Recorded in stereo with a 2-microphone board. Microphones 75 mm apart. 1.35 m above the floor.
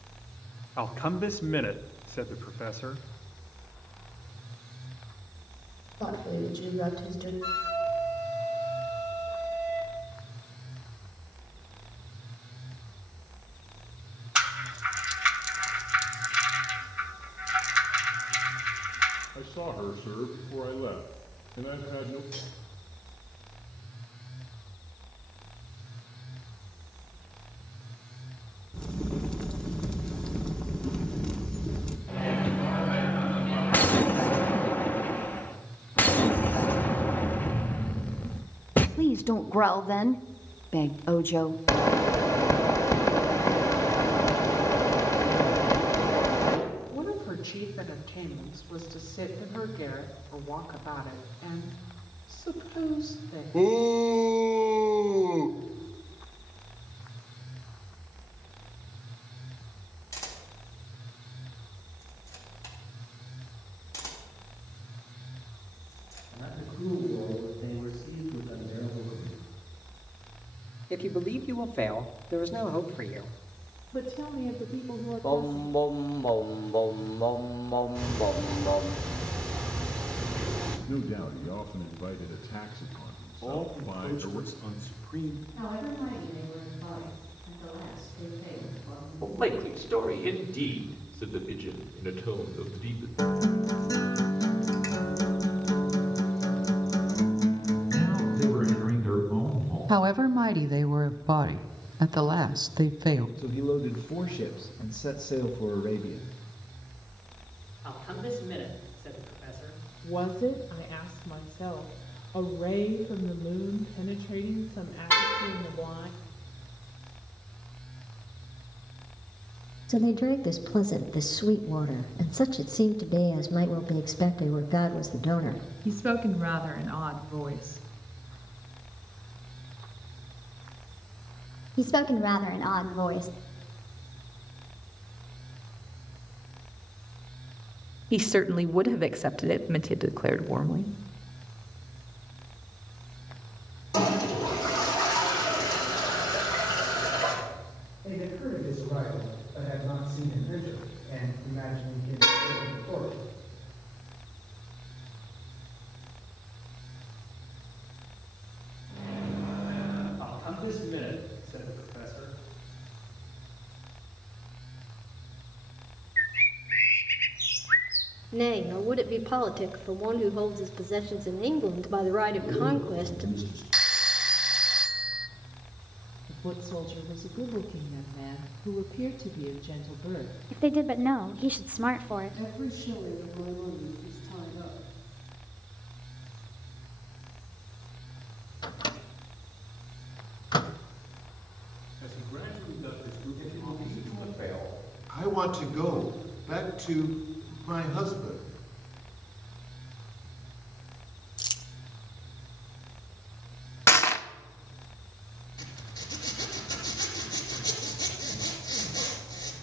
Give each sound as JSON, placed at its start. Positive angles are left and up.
{"t": 0.8, "sound": "a man speaking", "side_deg": 30, "distance_m": 0.8}
{"t": 6.0, "sound": "a woman speaking", "side_deg": 85, "distance_m": 5.5}
{"t": 7.4, "sound": "a flute", "side_deg": 40, "distance_m": 4.5}
{"t": 14.3, "sound": "a rattle", "side_deg": -15, "distance_m": 1.4}
{"t": 19.4, "sound": "a man speaking", "side_deg": 70, "distance_m": 1.0}
{"t": 22.3, "sound": "cutlery clinking", "side_deg": 15, "distance_m": 7.0}
{"t": 28.7, "sound": "a crack", "side_deg": 10, "distance_m": 0.8}
{"t": 32.1, "sound": "a microwave", "side_deg": 20, "distance_m": 0.6}
{"t": 33.7, "sound": "an explosion", "side_deg": 25, "distance_m": 0.5}
{"t": 39.0, "sound": "a woman speaking", "side_deg": 30, "distance_m": 0.6}
{"t": 41.7, "sound": "a pop", "side_deg": 45, "distance_m": 1.9}
{"t": 46.9, "sound": "a woman speaking", "side_deg": 70, "distance_m": 2.5}
{"t": 53.5, "sound": "a shout", "side_deg": -15, "distance_m": 0.8}
{"t": 60.1, "sound": "a camera shutter", "side_deg": 45, "distance_m": 3.5}
{"t": 66.3, "sound": "a man speaking", "side_deg": 70, "distance_m": 7.0}
{"t": 70.9, "sound": "a man speaking", "side_deg": 25, "distance_m": 1.2}
{"t": 73.9, "sound": "a woman speaking", "side_deg": 75, "distance_m": 1.9}
{"t": 75.2, "sound": "singing", "side_deg": 45, "distance_m": 0.6}
{"t": 78.0, "sound": "ticking", "side_deg": 15, "distance_m": 2.0}
{"t": 80.9, "sound": "a man speaking", "side_deg": 60, "distance_m": 0.9}
{"t": 83.4, "sound": "a man speaking", "side_deg": 30, "distance_m": 1.7}
{"t": 85.5, "sound": "a woman speaking", "side_deg": 55, "distance_m": 9.0}
{"t": 89.2, "sound": "a man speaking", "side_deg": 25, "distance_m": 3.5}
{"t": 93.2, "sound": "a guitar", "side_deg": 55, "distance_m": 0.7}
{"t": 97.9, "sound": "a man speaking", "side_deg": 5, "distance_m": 8.5}
{"t": 99.9, "sound": "a woman speaking", "side_deg": -70, "distance_m": 0.6}
{"t": 103.4, "sound": "a man speaking", "side_deg": 75, "distance_m": 1.0}
{"t": 107.8, "sound": "a man speaking", "side_deg": 20, "distance_m": 3.0}
{"t": 110.0, "sound": "a woman speaking", "side_deg": 80, "distance_m": 0.9}
{"t": 115.1, "sound": "a car horn", "side_deg": 30, "distance_m": 4.0}
{"t": 119.9, "sound": "a woman speaking", "side_deg": 70, "distance_m": 0.8}
{"t": 125.8, "sound": "a woman speaking", "side_deg": -15, "distance_m": 1.6}
{"t": 131.8, "sound": "a woman speaking", "side_deg": 70, "distance_m": 1.0}
{"t": 138.1, "sound": "a woman speaking", "side_deg": -10, "distance_m": 0.6}
{"t": 143.9, "sound": "a toilet flushing", "side_deg": 70, "distance_m": 4.5}
{"t": 148.0, "sound": "a man speaking", "side_deg": 40, "distance_m": 8.0}
{"t": 152.2, "sound": "a car horn", "side_deg": 65, "distance_m": 8.5}
{"t": 158.9, "sound": "a microwave", "side_deg": 45, "distance_m": 9.0}
{"t": 160.2, "sound": "a man speaking", "side_deg": 70, "distance_m": 8.0}
{"t": 166.2, "sound": "a bird", "side_deg": 35, "distance_m": 0.5}
{"t": 168.3, "sound": "a woman speaking", "side_deg": -10, "distance_m": 0.7}
{"t": 172.3, "sound": "a man speaking", "side_deg": 80, "distance_m": 5.5}
{"t": 173.7, "sound": "a phone ringing", "side_deg": -10, "distance_m": 0.7}
{"t": 176.3, "sound": "a woman speaking", "side_deg": 75, "distance_m": 1.4}
{"t": 180.5, "sound": "a woman speaking", "side_deg": -20, "distance_m": 0.6}
{"t": 182.4, "sound": "a woman speaking", "side_deg": 65, "distance_m": 8.5}
{"t": 188.6, "sound": "a microwave", "side_deg": 85, "distance_m": 0.5}
{"t": 192.0, "sound": "a man speaking", "side_deg": 50, "distance_m": 7.5}
{"t": 193.4, "sound": "a man speaking", "side_deg": 45, "distance_m": 8.5}
{"t": 195.1, "sound": "a man speaking", "side_deg": 0, "distance_m": 4.0}
{"t": 201.4, "sound": "crumpling", "side_deg": 75, "distance_m": 0.7}
{"t": 203.9, "sound": "crushing", "side_deg": 35, "distance_m": 0.7}
{"t": 205.6, "sound": "a zipper", "side_deg": 75, "distance_m": 4.0}